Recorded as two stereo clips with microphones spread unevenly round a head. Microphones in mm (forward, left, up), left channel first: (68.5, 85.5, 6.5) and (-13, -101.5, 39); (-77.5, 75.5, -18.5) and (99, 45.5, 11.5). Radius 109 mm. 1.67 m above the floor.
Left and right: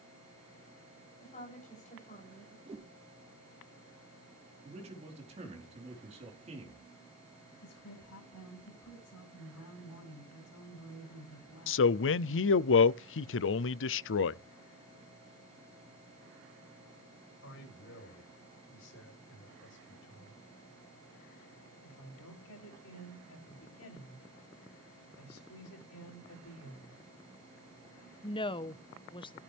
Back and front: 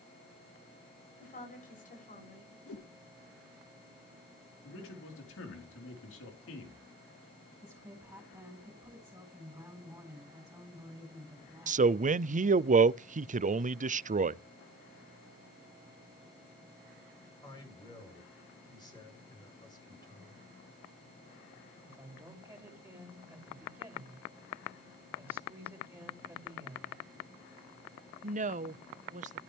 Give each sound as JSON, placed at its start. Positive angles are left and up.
{"t": 1.2, "sound": "a woman speaking", "azimuth_deg": 130, "distance_m": 8.0}
{"t": 2.6, "sound": "a whoosh", "azimuth_deg": -175, "distance_m": 1.6}
{"t": 4.6, "sound": "a man speaking", "azimuth_deg": -175, "distance_m": 4.0}
{"t": 7.6, "sound": "a woman speaking", "azimuth_deg": 65, "distance_m": 9.0}
{"t": 11.7, "sound": "a man speaking", "azimuth_deg": 40, "distance_m": 0.5}
{"t": 17.4, "sound": "a man speaking", "azimuth_deg": 100, "distance_m": 8.5}
{"t": 21.8, "sound": "a woman speaking", "azimuth_deg": 70, "distance_m": 7.0}
{"t": 28.2, "sound": "a woman speaking", "azimuth_deg": 0, "distance_m": 0.8}